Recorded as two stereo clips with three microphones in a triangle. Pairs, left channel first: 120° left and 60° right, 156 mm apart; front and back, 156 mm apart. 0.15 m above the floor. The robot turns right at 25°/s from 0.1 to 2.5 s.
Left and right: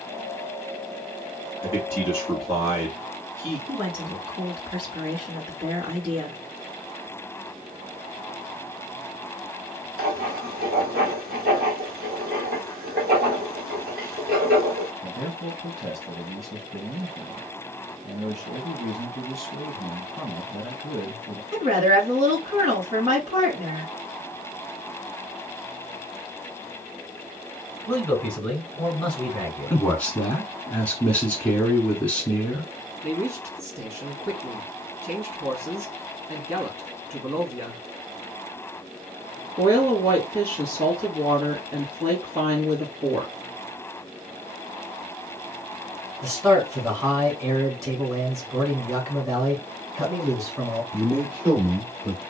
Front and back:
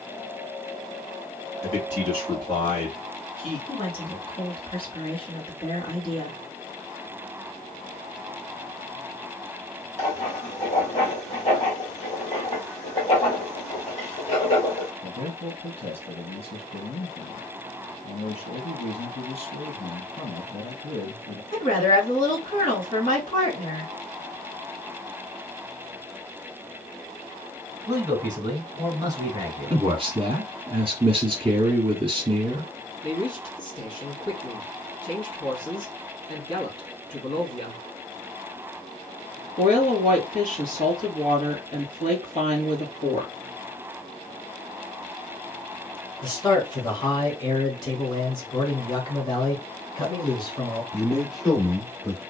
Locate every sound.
1.6 s a man speaking: 45° right, 1.9 m; by 3.6 s 20° right, 1.9 m
3.7 s a woman speaking: 25° right, 2 m
10.0 s writing: 50° right, 1.7 m
15.0 s a man speaking: straight ahead, 1.6 m
21.5 s a woman speaking: 25° right, 1.9 m
27.9 s a man speaking: 170° right, 1.1 m
29.7 s a man speaking: 165° right, 1.2 m
33.0 s a man speaking: 5° right, 1.6 m
39.6 s a woman speaking: 5° right, 2 m
46.2 s a man speaking: 20° right, 1.4 m
50.9 s a man speaking: 95° right, 1.7 m